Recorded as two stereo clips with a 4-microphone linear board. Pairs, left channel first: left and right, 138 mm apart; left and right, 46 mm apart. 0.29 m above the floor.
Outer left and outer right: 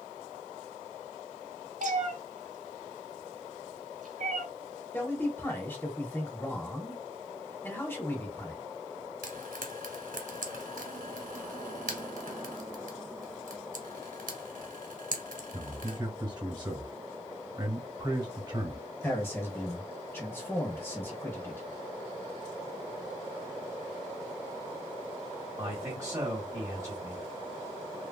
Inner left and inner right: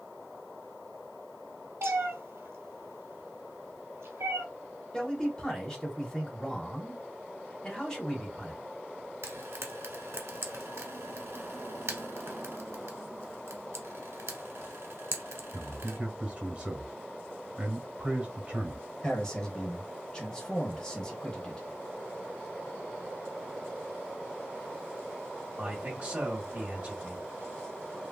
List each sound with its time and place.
1.8 s a cat meowing: 70° right (ahead or behind), 0.5 m
4.9 s a man speaking: 15° left (ahead or behind), 1.0 m
9.2 s frying: 80° right, 0.9 m
15.5 s a man speaking: 30° right (ahead or behind), 1.3 m
19.0 s a man speaking: 15° left (ahead or behind), 0.9 m
25.6 s a man speaking: 25° right (ahead or behind), 1.1 m